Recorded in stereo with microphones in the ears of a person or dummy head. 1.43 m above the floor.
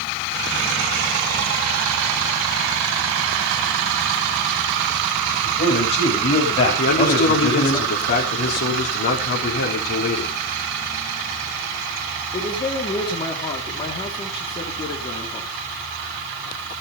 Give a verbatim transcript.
Oh, gee, yield back. He understood on the instant the fact that his soldiers did not comprehend until later. It is very near to my heart that my husband should set a good example.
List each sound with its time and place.
5.4 s a man speaking: 30° left (ahead or behind), 8.5 m
6.8 s a man speaking: 50° left (ahead or behind), 4.5 m
12.3 s a man speaking: 25° left (ahead or behind), 3 m